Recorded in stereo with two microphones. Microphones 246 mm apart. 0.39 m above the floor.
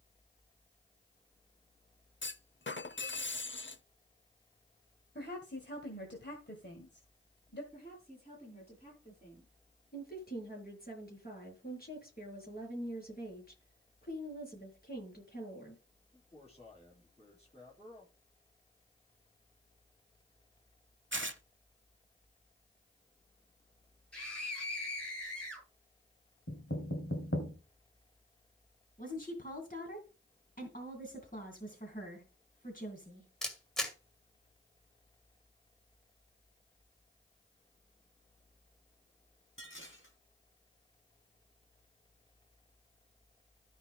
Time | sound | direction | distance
2.2 | a clunk | 50° left (ahead or behind) | 0.7 m
5.2 | a woman speaking | 45° left (ahead or behind) | 2 m
7.7 | a woman speaking | 25° left (ahead or behind) | 9 m
9.9 | a woman speaking | 40° left (ahead or behind) | 6 m
16.1 | a man speaking | 25° left (ahead or behind) | 9.5 m
21.1 | tearing paper | 50° right (ahead or behind) | 0.7 m
24.1 | a scream | 5° left (ahead or behind) | 7.5 m
26.5 | knocking | 65° left (ahead or behind) | 1.8 m
29.0 | a woman speaking | 35° left (ahead or behind) | 2.5 m
33.4 | a camera shutter | centre (ahead or behind) | 2 m
39.6 | dishes clattering | 55° left (ahead or behind) | 2.5 m